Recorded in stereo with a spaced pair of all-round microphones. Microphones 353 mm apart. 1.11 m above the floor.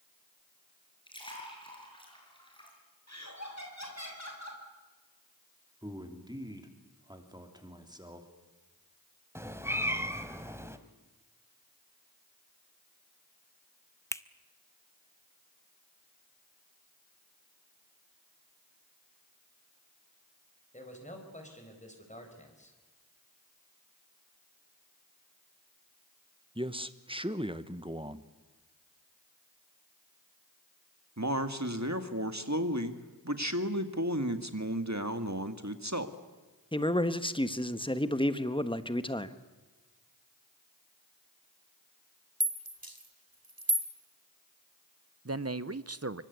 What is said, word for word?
Who indeed, I thought to myself. There was no question of this with Artax. Yes, surely I can go on. Mars is therefore slowly but surely pulling its moon down onto itself. He murmured his excuses and said he believed he would like to retire. Then they reached the ridge.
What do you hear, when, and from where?
1.1 s a splash: 15° left (ahead or behind), 6.5 m
3.1 s laughter: 50° left (ahead or behind), 7 m
5.8 s a man speaking: 10° right (ahead or behind), 3 m
9.3 s a cat meowing: 5° right (ahead or behind), 1.6 m
14.1 s a finger snap: 10° left (ahead or behind), 0.7 m
20.7 s a man speaking: 20° left (ahead or behind), 4.5 m
26.6 s a man speaking: 15° right (ahead or behind), 1.2 m
31.2 s a man speaking: 50° right (ahead or behind), 2 m
36.7 s a man speaking: 15° left (ahead or behind), 1.3 m
42.4 s a rattle: 75° right (ahead or behind), 1.9 m
45.2 s a man speaking: 45° right (ahead or behind), 0.7 m